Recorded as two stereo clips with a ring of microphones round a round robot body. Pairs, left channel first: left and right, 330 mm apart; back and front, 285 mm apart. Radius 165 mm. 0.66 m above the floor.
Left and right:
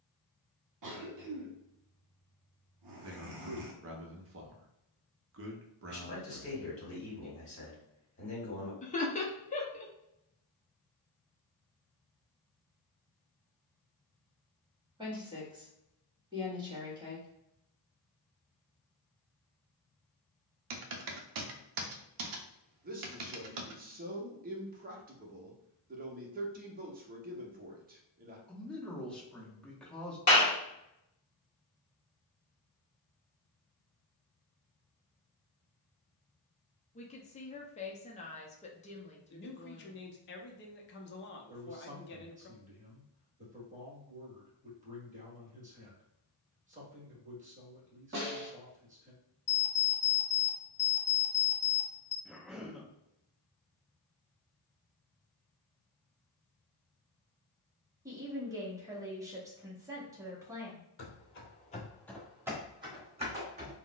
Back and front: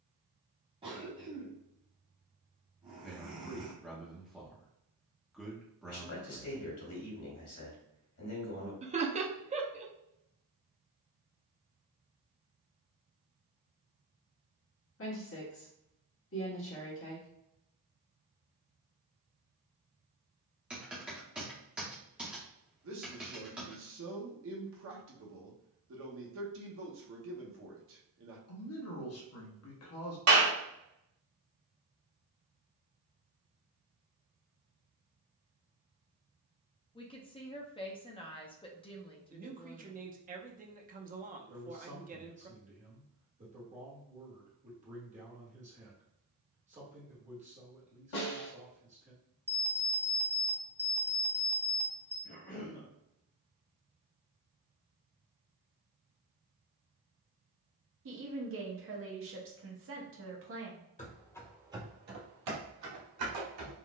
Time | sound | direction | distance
0.8 | a cough | 70° right | 1.0 m
3.0 | a man speaking | 90° right | 0.6 m
5.9 | a man speaking | 155° left | 1.6 m
8.8 | laughter | 45° left | 0.6 m
15.0 | a woman speaking | 160° right | 1.4 m
20.7 | typing on a keyboard | 85° right | 0.6 m
22.8 | a man speaking | 30° right | 0.7 m
28.5 | a man speaking | 175° left | 0.9 m
30.3 | a clap | 30° left | 1.8 m
37.0 | a woman speaking | 130° left | 0.6 m
39.3 | a man speaking | 50° left | 0.6 m
41.5 | a man speaking | 45° right | 1.2 m
48.1 | a snare drum | 150° right | 1.2 m
49.5 | an alarm clock | 85° left | 0.7 m
52.2 | a cough | straight behind | 0.5 m
58.0 | a woman speaking | 15° right | 0.8 m
61.0 | running footsteps | 125° left | 0.9 m